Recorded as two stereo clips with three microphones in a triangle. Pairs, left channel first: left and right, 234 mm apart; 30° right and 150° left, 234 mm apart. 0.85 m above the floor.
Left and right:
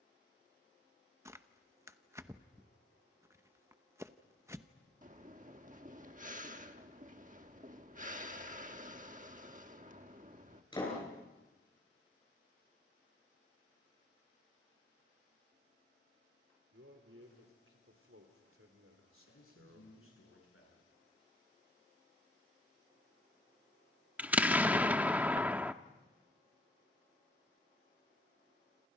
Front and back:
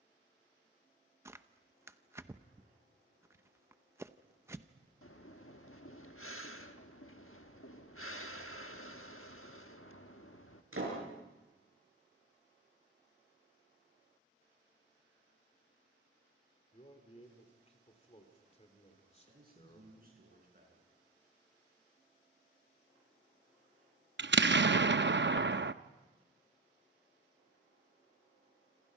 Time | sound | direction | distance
1.2 | tearing paper | 150° right | 0.8 m
5.0 | breathing | 35° right | 1.2 m
10.7 | a door slam | 160° left | 8 m
16.7 | a man speaking | 90° right | 3 m
19.3 | a man speaking | 105° left | 9 m
24.2 | an explosion | 170° right | 0.6 m